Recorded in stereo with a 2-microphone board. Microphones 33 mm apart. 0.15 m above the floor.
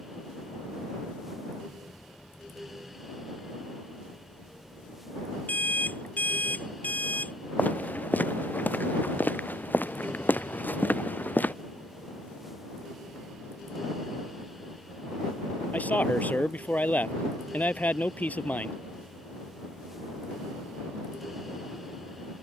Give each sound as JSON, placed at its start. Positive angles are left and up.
{"t": 5.5, "sound": "an alarm clock", "side_deg": 70}
{"t": 7.6, "sound": "footsteps", "side_deg": 70}
{"t": 15.7, "sound": "a man speaking", "side_deg": 60}